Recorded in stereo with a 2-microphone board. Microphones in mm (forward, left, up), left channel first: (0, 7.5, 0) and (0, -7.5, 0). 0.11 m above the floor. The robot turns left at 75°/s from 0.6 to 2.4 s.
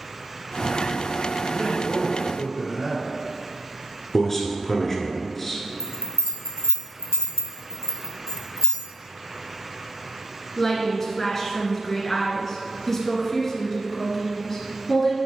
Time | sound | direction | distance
1.5 | a man speaking | 25° right | 2 m
4.1 | a man speaking | 10° left (ahead or behind) | 1.2 m
5.8 | a bell | 30° left (ahead or behind) | 0.9 m
10.6 | a woman speaking | 15° left (ahead or behind) | 1.5 m